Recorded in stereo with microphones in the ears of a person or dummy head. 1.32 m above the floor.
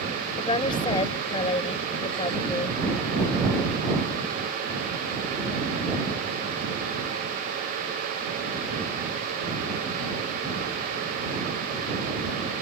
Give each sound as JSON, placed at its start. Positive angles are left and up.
{"t": 0.4, "sound": "a woman speaking", "side_deg": 25}